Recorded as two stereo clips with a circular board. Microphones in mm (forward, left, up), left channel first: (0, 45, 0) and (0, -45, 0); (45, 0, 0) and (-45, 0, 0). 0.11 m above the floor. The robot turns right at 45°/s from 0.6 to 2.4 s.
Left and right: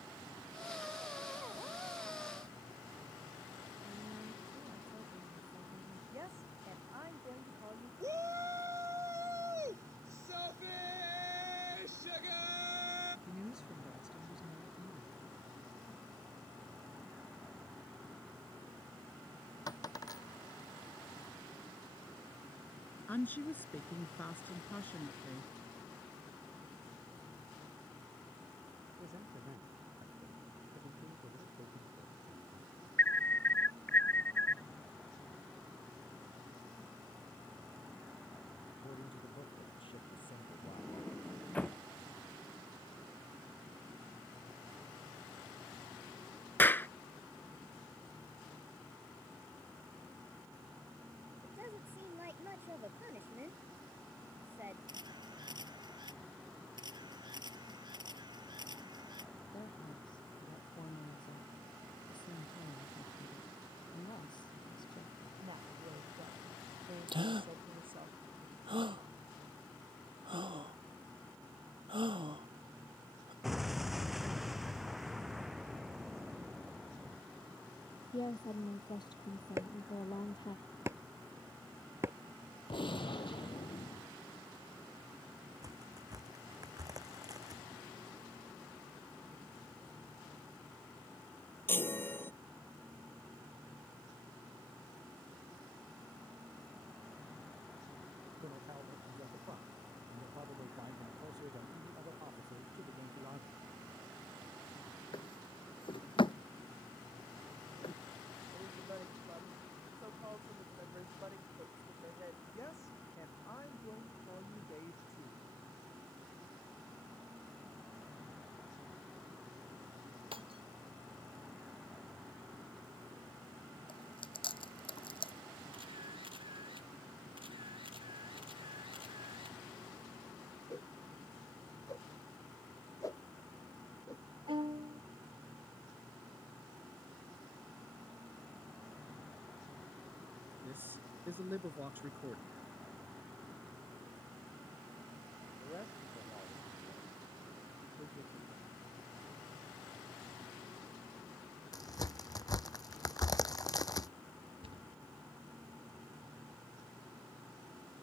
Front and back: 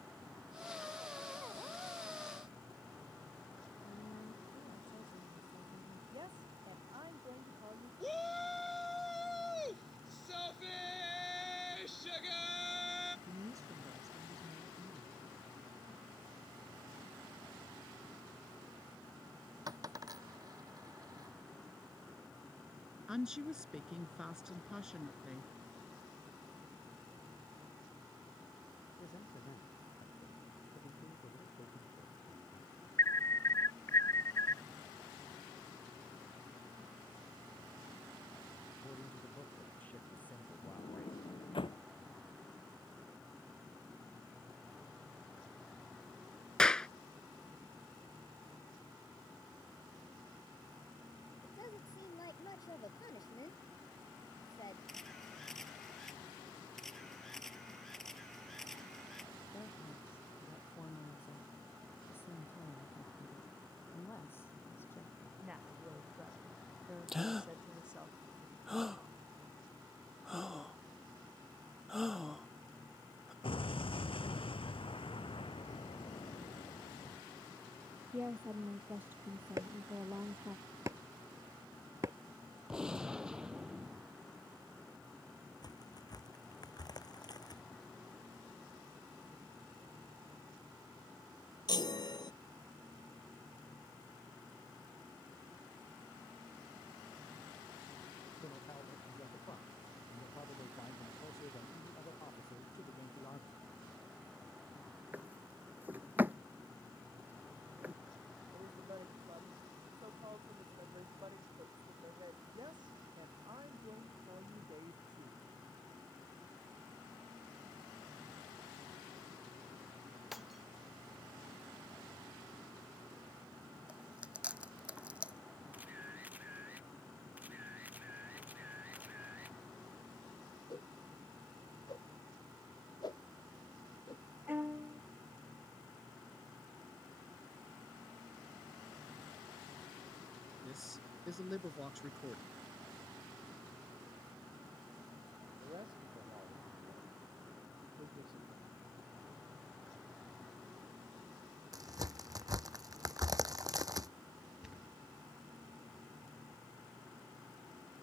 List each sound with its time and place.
3.8 s a woman speaking: 20° right
6.1 s a woman speaking: 145° right
8.0 s a shout: 90° right
13.3 s a woman speaking: 165° right
19.7 s a dropped coin: 135° left
23.1 s a woman speaking: 110° left
28.9 s a man speaking: 40° right
33.0 s an alarm: 35° left
38.8 s a man speaking: 70° left
40.6 s a sliding door: 20° left
46.6 s a clap: 65° left
51.4 s a woman speaking: 30° right
54.9 s a camera shutter: 85° right
59.5 s a woman speaking: 65° left
65.4 s a woman speaking: 100° right
67.1 s a gasp: 95° right
73.4 s an explosion: straight ahead
78.1 s a woman speaking: 115° left
79.6 s chopping: 140° right
82.7 s a gunshot: 100° left
85.6 s a crack: 40° right
91.7 s a chime: 30° left
98.4 s a man speaking: 45° right
105.1 s a drawer: 110° left
108.5 s a woman speaking: 150° right
112.5 s a woman speaking: 145° left
120.3 s breaking glass: 95° right
123.9 s chewing: 105° left
125.7 s a camera shutter: 110° right
130.7 s a whoosh: 40° left
134.5 s a violin: 110° right
140.6 s a man speaking: 95° right
145.6 s a man speaking: 150° left
151.7 s a crack: 135° left
154.6 s a thud: 95° right